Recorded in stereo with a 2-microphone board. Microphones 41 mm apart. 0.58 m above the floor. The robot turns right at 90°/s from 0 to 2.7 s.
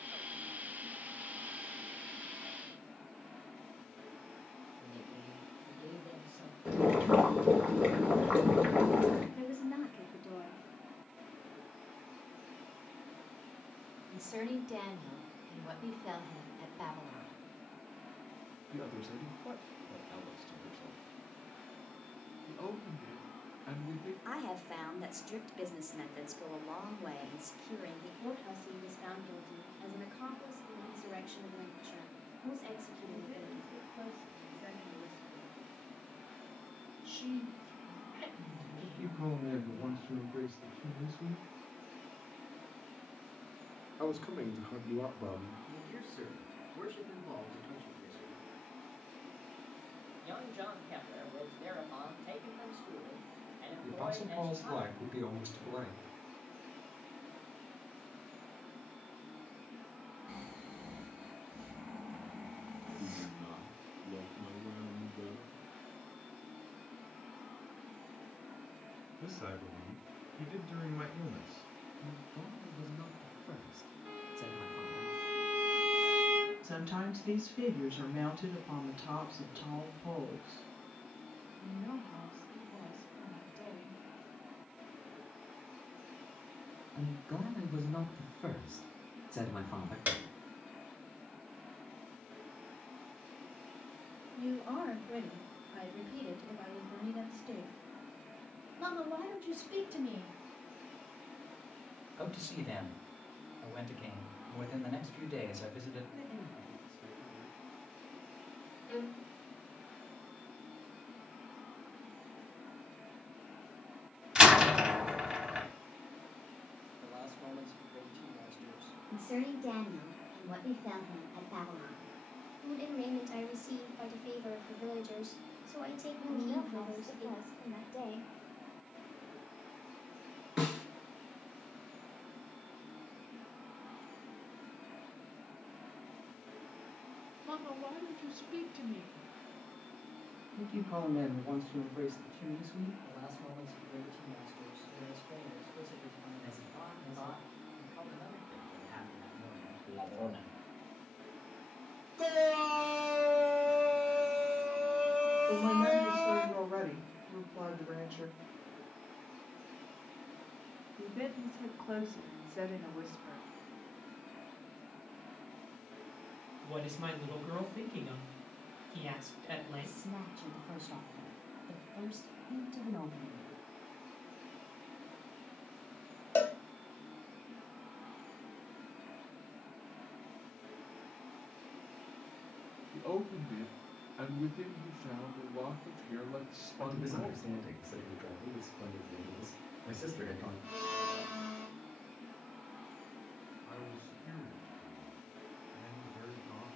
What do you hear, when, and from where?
4.8 s a man speaking: 40° right (ahead or behind), 3.5 m
6.7 s boiling: 35° right (ahead or behind), 1.8 m
9.4 s a woman speaking: 30° left (ahead or behind), 0.7 m
14.1 s a woman speaking: 15° right (ahead or behind), 1.0 m
18.7 s a man speaking: 5° left (ahead or behind), 0.9 m
22.5 s a woman speaking: 15° left (ahead or behind), 0.8 m
24.2 s a woman speaking: 5° right (ahead or behind), 0.7 m
28.2 s a woman speaking: 25° right (ahead or behind), 1.1 m
33.1 s a woman speaking: 40° right (ahead or behind), 2.5 m
37.0 s a woman speaking: 15° right (ahead or behind), 1.7 m
38.8 s a man speaking: 20° right (ahead or behind), 1.2 m
44.0 s a man speaking: centre (ahead or behind), 0.7 m
45.7 s a man speaking: 45° right (ahead or behind), 3 m
50.2 s a man speaking: 45° right (ahead or behind), 2.0 m
53.8 s a man speaking: 55° right (ahead or behind), 1.4 m
60.3 s snoring: 30° right (ahead or behind), 1.6 m
63.0 s a man speaking: 40° right (ahead or behind), 3 m
69.2 s a man speaking: 15° right (ahead or behind), 1.2 m
72.0 s a man speaking: 10° left (ahead or behind), 0.9 m
74.0 s a violin: 30° right (ahead or behind), 1.9 m
76.6 s a woman speaking: 40° right (ahead or behind), 3 m
81.5 s a woman speaking: 25° left (ahead or behind), 1.6 m
87.0 s a man speaking: 20° left (ahead or behind), 1.1 m
90.1 s a piano: 55° right (ahead or behind), 0.7 m
94.3 s a woman speaking: 20° right (ahead or behind), 1.9 m
98.8 s a woman speaking: 45° right (ahead or behind), 2 m
102.2 s a man speaking: 15° right (ahead or behind), 2.0 m
106.1 s a man speaking: 15° left (ahead or behind), 1.1 m
108.9 s a violin: centre (ahead or behind), 1.2 m
114.3 s a door slam: 20° right (ahead or behind), 0.9 m
117.0 s a man speaking: 40° right (ahead or behind), 2 m
119.1 s a woman speaking: 25° right (ahead or behind), 1.9 m
122.6 s a woman speaking: 15° right (ahead or behind), 3 m
126.3 s a woman speaking: 45° left (ahead or behind), 1.2 m
130.6 s a snare drum: 15° right (ahead or behind), 1.3 m
137.4 s a woman speaking: 30° right (ahead or behind), 0.7 m
140.6 s a man speaking: 35° right (ahead or behind), 2.5 m
143.0 s a man speaking: 30° right (ahead or behind), 2.5 m
146.4 s a man speaking: 10° right (ahead or behind), 2.0 m
149.8 s a man speaking: 5° left (ahead or behind), 1.5 m
152.2 s a shout: 25° right (ahead or behind), 0.9 m
155.5 s a woman speaking: 20° right (ahead or behind), 3 m
161.0 s a woman speaking: 25° right (ahead or behind), 0.8 m
166.6 s a woman speaking: 20° right (ahead or behind), 3 m
169.8 s a woman speaking: 35° right (ahead or behind), 3 m
176.3 s a cowbell: 70° left (ahead or behind), 0.7 m
182.9 s a woman speaking: 15° right (ahead or behind), 0.7 m
186.8 s a man speaking: 10° right (ahead or behind), 3 m
190.6 s a blender: 30° right (ahead or behind), 3 m
193.7 s a man speaking: 50° left (ahead or behind), 1.5 m